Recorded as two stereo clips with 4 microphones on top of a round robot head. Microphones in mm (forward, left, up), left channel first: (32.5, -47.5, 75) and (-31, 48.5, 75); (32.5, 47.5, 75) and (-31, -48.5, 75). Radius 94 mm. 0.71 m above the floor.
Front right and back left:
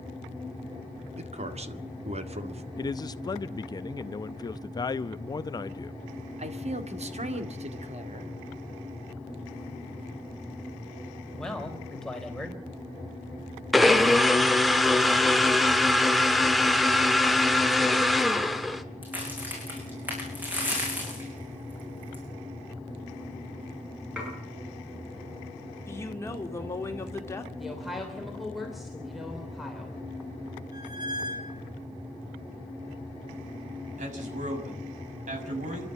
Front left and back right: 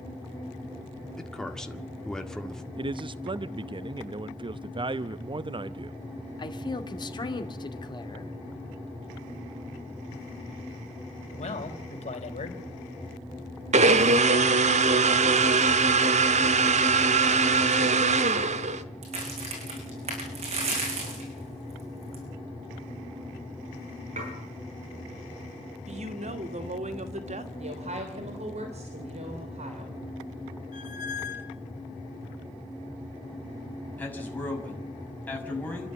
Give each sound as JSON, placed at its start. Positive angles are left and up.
{"t": 1.2, "sound": "a man speaking", "azimuth_deg": 140, "distance_m": 2.0}
{"t": 2.8, "sound": "a man speaking", "azimuth_deg": -100, "distance_m": 0.6}
{"t": 6.4, "sound": "a man speaking", "azimuth_deg": 105, "distance_m": 2.5}
{"t": 11.3, "sound": "a man speaking", "azimuth_deg": 30, "distance_m": 3.0}
{"t": 13.7, "sound": "a blender", "azimuth_deg": -145, "distance_m": 1.2}
{"t": 19.0, "sound": "a crack", "azimuth_deg": -160, "distance_m": 8.5}
{"t": 24.2, "sound": "dishes clattering", "azimuth_deg": -150, "distance_m": 9.0}
{"t": 25.9, "sound": "a woman speaking", "azimuth_deg": -125, "distance_m": 2.5}
{"t": 27.6, "sound": "a woman speaking", "azimuth_deg": -150, "distance_m": 3.5}
{"t": 30.7, "sound": "a squeak", "azimuth_deg": 70, "distance_m": 2.0}
{"t": 34.0, "sound": "a man speaking", "azimuth_deg": 135, "distance_m": 6.5}